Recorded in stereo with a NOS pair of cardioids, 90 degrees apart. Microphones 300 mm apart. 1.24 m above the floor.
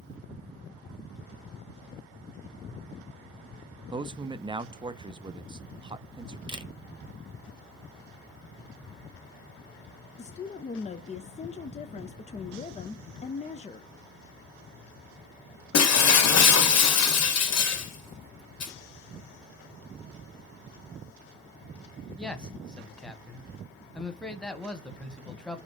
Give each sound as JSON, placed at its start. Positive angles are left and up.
{"t": 3.9, "sound": "a man speaking", "azimuth_deg": -15, "distance_m": 0.5}
{"t": 6.5, "sound": "a camera shutter", "azimuth_deg": -15, "distance_m": 0.9}
{"t": 10.2, "sound": "a woman speaking", "azimuth_deg": 25, "distance_m": 0.5}
{"t": 15.7, "sound": "breaking glass", "azimuth_deg": 60, "distance_m": 1.6}
{"t": 22.2, "sound": "a man speaking", "azimuth_deg": 5, "distance_m": 1.2}